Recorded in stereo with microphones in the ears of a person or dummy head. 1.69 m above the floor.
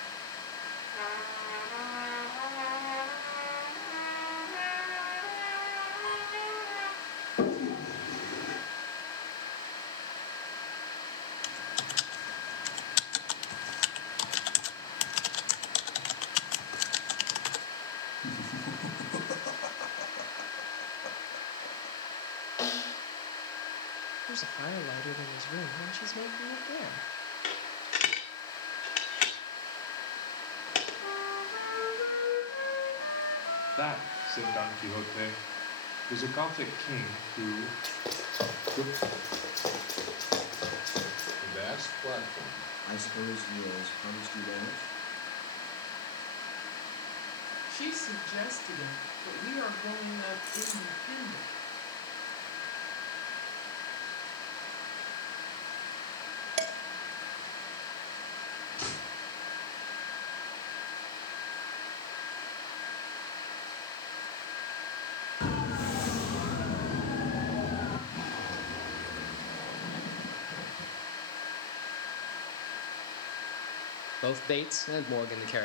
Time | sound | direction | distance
0.9 | a trumpet | 5° left (ahead or behind) | 6 m
6.0 | a camera shutter | 35° left (ahead or behind) | 10 m
7.4 | a toilet flushing | 65° left (ahead or behind) | 2.5 m
11.4 | typing on a keyboard | 80° left | 0.6 m
18.2 | laughter | 60° left (ahead or behind) | 2.5 m
22.6 | a snare drum | 20° left (ahead or behind) | 0.5 m
24.3 | a woman speaking | 75° left (ahead or behind) | 1.4 m
27.4 | a dropped coin | 45° left (ahead or behind) | 2 m
31.0 | a flute | 90° left | 6.5 m
33.8 | a man speaking | 20° left (ahead or behind) | 3.5 m
37.8 | running footsteps | 5° right (ahead or behind) | 3.5 m
41.4 | a man speaking | centre (ahead or behind) | 7.5 m
42.9 | a man speaking | 65° left (ahead or behind) | 2.5 m
47.7 | a woman speaking | 80° left | 4.5 m
50.4 | a dropped coin | 75° left (ahead or behind) | 7 m
56.6 | dishes clattering | 45° right (ahead or behind) | 3 m
58.8 | a door slam | 10° left (ahead or behind) | 4.5 m
65.4 | a siren | 60° left (ahead or behind) | 3 m
68.1 | a zipper | 45° left (ahead or behind) | 7 m
74.2 | a man speaking | 85° left | 1.3 m